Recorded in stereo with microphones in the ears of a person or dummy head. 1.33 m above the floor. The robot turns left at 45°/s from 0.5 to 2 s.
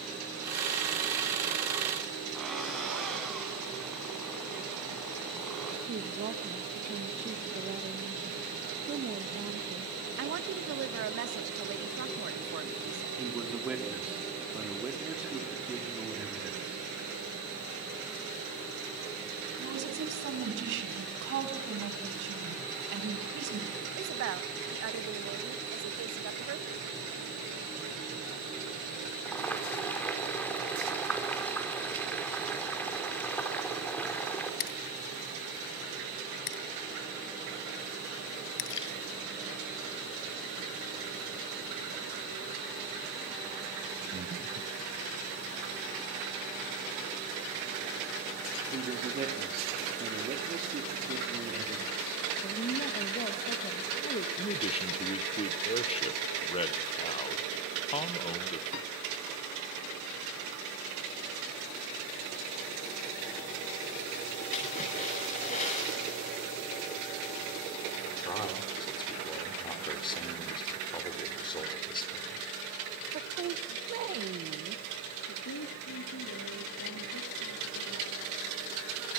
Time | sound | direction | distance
2.4 | a drill | centre (ahead or behind) | 9.5 m
5.8 | a woman speaking | 35° right (ahead or behind) | 1.5 m
10.2 | a woman speaking | 65° right (ahead or behind) | 2 m
13.2 | a man speaking | 10° right (ahead or behind) | 3 m
19.6 | a woman speaking | 65° right (ahead or behind) | 8.5 m
24.0 | a woman speaking | 75° right (ahead or behind) | 1.2 m
29.2 | boiling | 5° left (ahead or behind) | 4.5 m
34.6 | scissors | 55° left (ahead or behind) | 2.5 m
38.7 | dripping | 60° left (ahead or behind) | 5 m
44.1 | breathing | 35° right (ahead or behind) | 1.1 m
48.7 | a man speaking | 40° right (ahead or behind) | 3.5 m
52.4 | a woman speaking | 35° left (ahead or behind) | 1.3 m
54.4 | a man speaking | 25° left (ahead or behind) | 1.1 m
58.7 | a piano | 55° left (ahead or behind) | 0.9 m
64.5 | a splash | 35° left (ahead or behind) | 9 m
68.1 | a man speaking | 20° left (ahead or behind) | 4 m
73.1 | a woman speaking | 45° right (ahead or behind) | 1.2 m
75.3 | a woman speaking | 65° left (ahead or behind) | 3 m